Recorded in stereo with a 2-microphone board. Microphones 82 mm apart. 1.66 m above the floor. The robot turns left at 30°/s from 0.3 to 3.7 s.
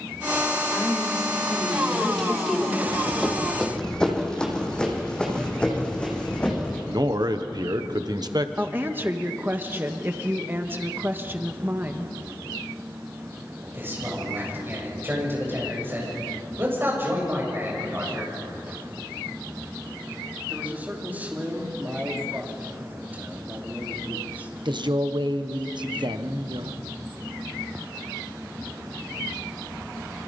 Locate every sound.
0.7 s a woman speaking: 50° left, 4.5 m; by 2.7 s 10° right, 4.5 m
2.8 s running footsteps: 15° right (ahead or behind), 3 m; by 6.8 s 15° left (ahead or behind), 5.5 m
6.9 s a man speaking: 55° right (ahead or behind), 1.3 m
8.6 s a woman speaking: 25° right (ahead or behind), 1.5 m
13.6 s a man speaking: 25° right (ahead or behind), 8 m
20.5 s a man speaking: 20° right (ahead or behind), 3.5 m
24.6 s a man speaking: 70° right (ahead or behind), 1.2 m